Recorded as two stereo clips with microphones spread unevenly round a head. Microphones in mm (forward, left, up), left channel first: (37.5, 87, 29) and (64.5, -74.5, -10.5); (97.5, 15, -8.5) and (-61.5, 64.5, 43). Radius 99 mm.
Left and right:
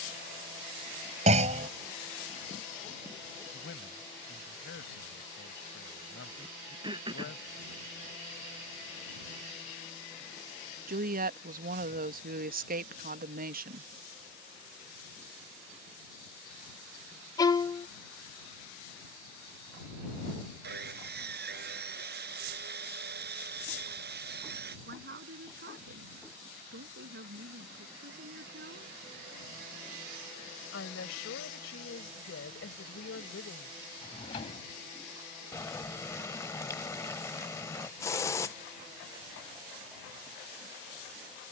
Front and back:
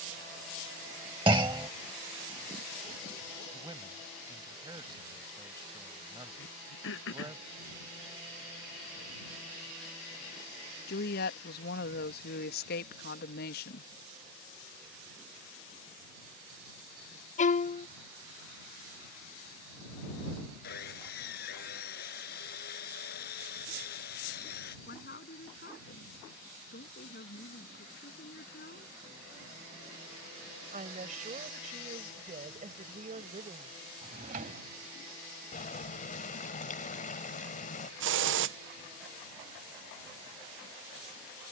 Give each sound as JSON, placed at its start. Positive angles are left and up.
{"t": 1.3, "sound": "a clunk", "azimuth_deg": -145}
{"t": 3.5, "sound": "a man speaking", "azimuth_deg": 100}
{"t": 6.4, "sound": "throat clearing", "azimuth_deg": -15}
{"t": 10.9, "sound": "a woman speaking", "azimuth_deg": -50}
{"t": 17.4, "sound": "a violin", "azimuth_deg": 30}
{"t": 20.6, "sound": "sawing", "azimuth_deg": -60}
{"t": 24.9, "sound": "a woman speaking", "azimuth_deg": -65}
{"t": 30.7, "sound": "a woman speaking", "azimuth_deg": 120}
{"t": 34.0, "sound": "a drawer", "azimuth_deg": 145}
{"t": 35.5, "sound": "boiling", "azimuth_deg": 30}
{"t": 38.0, "sound": "a hiss", "azimuth_deg": 180}